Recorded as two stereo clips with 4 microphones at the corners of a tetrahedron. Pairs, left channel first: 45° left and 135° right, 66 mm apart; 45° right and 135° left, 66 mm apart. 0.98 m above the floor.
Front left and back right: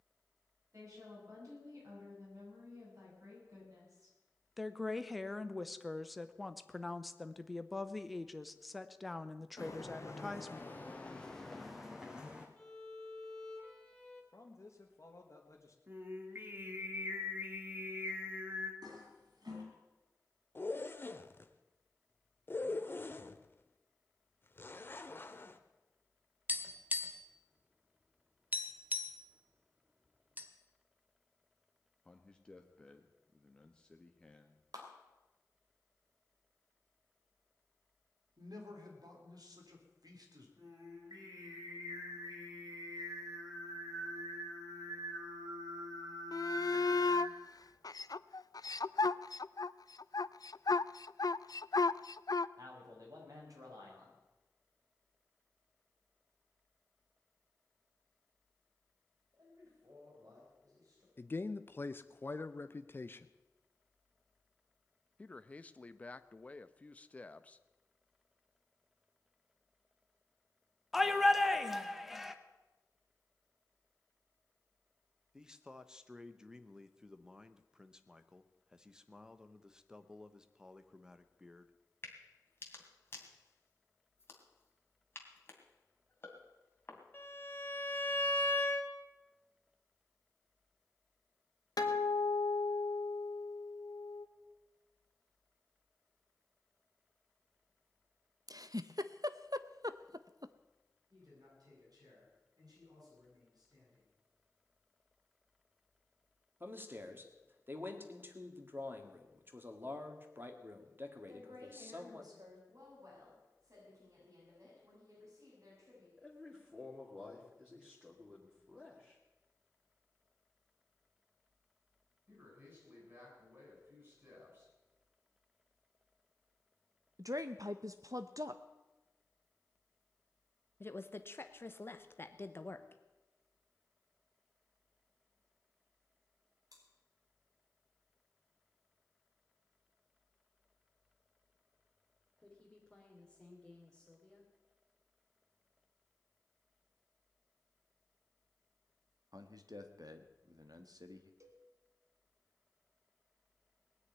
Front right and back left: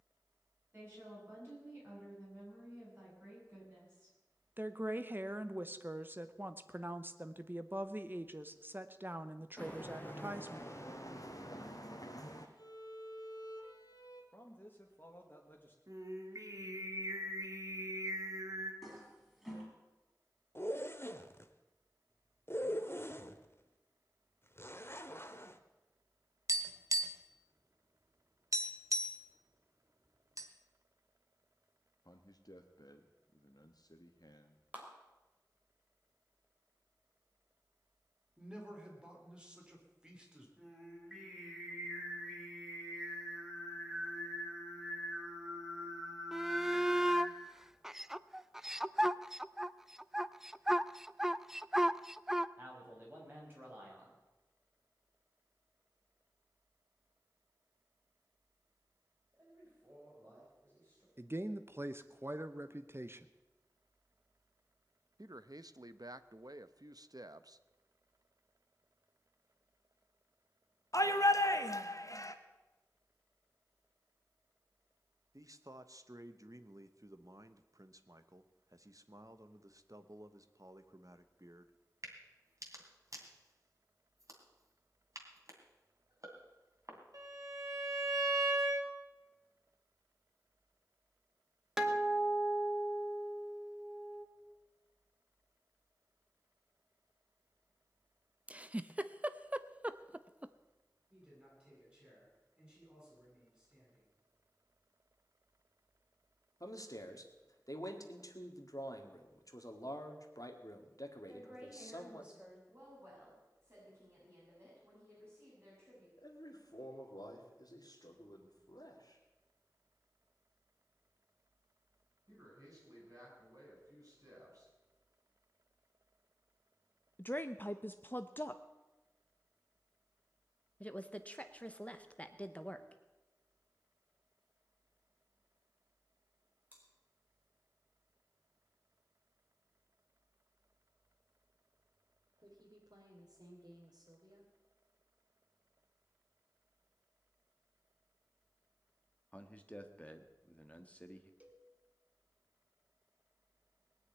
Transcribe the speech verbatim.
They shall abundantly utter the memory of thy great goodness. Their gray hair and whiskers at once pronounced them to be above the ages set down in the trader's advertisement. From this it followed that legislation. On his deathbed, with an unsteady hand, never had botanist such a feast as now with only one man to rely on. It gained the place quite a reputation. Peter hastily backed away a few steps. Are you ready? These thoughts strayed dreamily through the mind of Prince Michael as he smiled under the stubble of his polychromatic beard. He did not take a chair, and she also remained standing. From the stairs, they went into the drawing room, which was a large, bright room decorated with a somewhat... Well, well, said the king at the end of it, when he had received their tribute. Every form of life is a struggle in flesh. Peter hastily backed away a few steps. The drain pipe is plugged up. But it was the treacherous left that did the work. Could he be playing the same game with Sylvia? On his deathbed, with an unsteady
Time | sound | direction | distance
0.7 | a woman speaking | 170° right | 9 m
4.6 | a woman speaking | 140° left | 0.8 m
9.6 | footsteps | 25° left | 2 m
12.6 | a violin | 30° right | 2.5 m
14.3 | a man speaking | 10° left | 1.6 m
15.9 | singing | 170° left | 1.7 m
18.8 | a toilet flushing | 140° right | 5.5 m
20.6 | a zipper | straight ahead | 0.9 m
26.5 | tapping | 165° left | 1.2 m
32.0 | a man speaking | 30° right | 1.1 m
34.7 | a clap | 155° right | 3 m
38.4 | a man speaking | 150° right | 3.5 m
40.6 | singing | 150° right | 5.5 m
46.3 | a shout | 50° left | 0.5 m
52.6 | a man speaking | 165° right | 6 m
59.3 | a man speaking | 170° right | 4.5 m
61.2 | a man speaking | 95° left | 0.6 m
65.2 | a man speaking | 115° left | 0.7 m
70.9 | a shout | 50° right | 1.2 m
75.3 | a man speaking | 150° left | 1.0 m
82.0 | a crack | 100° left | 2.5 m
87.1 | a violin | 105° left | 2.5 m
91.8 | a guitar | 55° left | 1.8 m
98.5 | a giggle | 155° right | 0.6 m
101.1 | a man speaking | 155° right | 8.5 m
106.6 | a man speaking | 75° right | 1.9 m
111.3 | a woman speaking | 150° right | 4.5 m
112.7 | a woman speaking | 175° right | 6.5 m
116.2 | a man speaking | 50° right | 2.5 m
122.3 | a man speaking | 170° left | 8 m
127.2 | a woman speaking | 105° right | 0.5 m
130.8 | a woman speaking | 15° left | 0.9 m
136.7 | chewing | 160° right | 4.5 m
142.4 | a woman speaking | 130° left | 2.5 m
149.3 | a man speaking | 115° right | 1.4 m
151.4 | a cowbell | 160° right | 1.4 m